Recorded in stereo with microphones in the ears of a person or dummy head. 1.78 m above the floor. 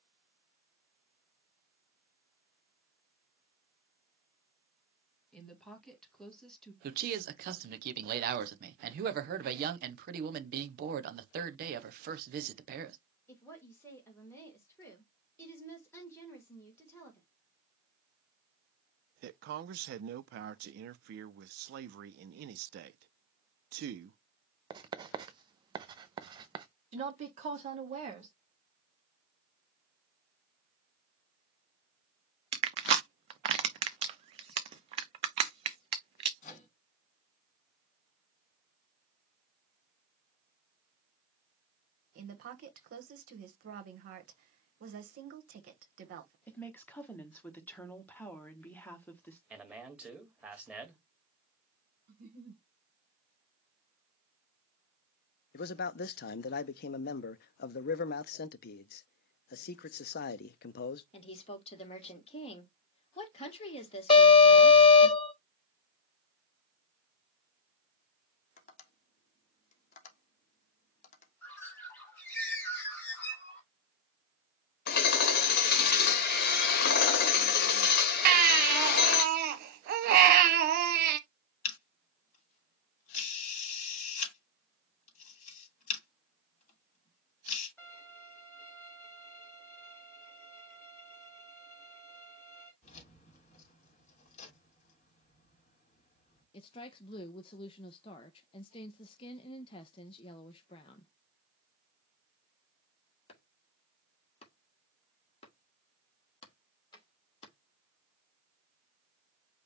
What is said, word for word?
In the pocket closest to... Lucia's accustomed to keeping late hours with me, and who ever heard of a young and pretty woman being bored on the third day of her first visit to Paris? If what you say of Aimée is true, it is most ungenerous in you to tell of it. That Congress had no power to interfere with slavery in any state. Two, do not be caught unawares. In the pocket closest to his throbbing heart was a single ticket to Belfast. It makes covenants with eternal power in behalf of this... And a man, too? asked Ned. It was about this time that I became a member of the Rivermouth Centipedes, a secret society composed... And he spoke to the Merchant King. What country is this? It strikes blue with solution of starch and stains the skin and intestines yellowish brown.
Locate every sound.
5.3 s a woman speaking: 5° left (ahead or behind), 2 m
6.8 s a man speaking: 55° right (ahead or behind), 0.9 m
13.3 s a woman speaking: 15° left (ahead or behind), 1.7 m
19.2 s a man speaking: 65° right (ahead or behind), 0.5 m
24.7 s writing: 25° right (ahead or behind), 0.6 m
26.9 s a woman speaking: 45° right (ahead or behind), 1.0 m
32.5 s crushing: 40° right (ahead or behind), 0.8 m
36.4 s a microwave: 50° left (ahead or behind), 2.5 m
42.1 s a woman speaking: 55° right (ahead or behind), 1.3 m
46.5 s a woman speaking: 15° left (ahead or behind), 0.8 m
49.5 s a man speaking: 5° right (ahead or behind), 1.7 m
52.1 s a giggle: 65° right (ahead or behind), 1.4 m
55.5 s a man speaking: 60° left (ahead or behind), 0.5 m
61.1 s a woman speaking: 40° left (ahead or behind), 1.6 m
64.1 s an alarm: 30° left (ahead or behind), 1.0 m
68.6 s tapping: 50° left (ahead or behind), 1.2 m
71.4 s a bird: 10° left (ahead or behind), 2.5 m
74.9 s hammering: 60° left (ahead or behind), 1.1 m
78.2 s a baby crying: 55° right (ahead or behind), 1.0 m
81.7 s a camera shutter: 45° left (ahead or behind), 2.5 m
87.8 s a violin: 15° left (ahead or behind), 2 m
92.8 s keys jangling: 45° left (ahead or behind), 2.5 m
96.5 s a woman speaking: 35° left (ahead or behind), 0.5 m
103.3 s chopping: 35° left (ahead or behind), 1.5 m
106.9 s a drawer: 30° left (ahead or behind), 2.5 m